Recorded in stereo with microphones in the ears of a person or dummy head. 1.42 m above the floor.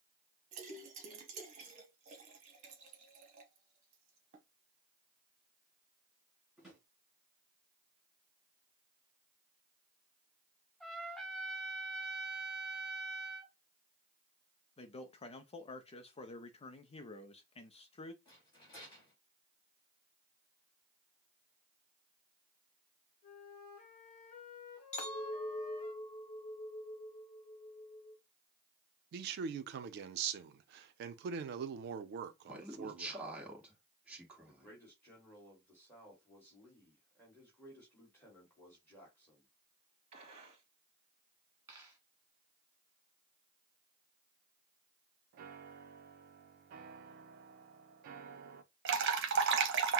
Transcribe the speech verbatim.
They built triumphal arches for their returning heroes and strewed Be sure you come again soon, and put in a little more work on the foreground. My little child, she cried. The greatest general of the South was Lee, and his greatest lieutenant was Jackson.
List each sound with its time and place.
0.5 s a splash: 40° right (ahead or behind), 1.0 m
6.6 s a drawer: 5° right (ahead or behind), 3 m
10.8 s a trumpet: centre (ahead or behind), 0.6 m
14.8 s a man speaking: 35° left (ahead or behind), 0.6 m
18.2 s a rattle: 30° left (ahead or behind), 2 m
23.2 s a flute: 40° left (ahead or behind), 1.9 m
24.9 s a clink: 35° left (ahead or behind), 1.3 m
29.1 s a man speaking: 60° right (ahead or behind), 0.6 m
32.5 s a man speaking: 5° right (ahead or behind), 1.5 m
34.4 s a man speaking: 10° left (ahead or behind), 2.5 m
40.1 s a gunshot: 40° right (ahead or behind), 1.4 m
41.7 s a dropped coin: 15° right (ahead or behind), 1.6 m
45.3 s a piano: 50° right (ahead or behind), 0.6 m
48.9 s dripping: 60° right (ahead or behind), 0.8 m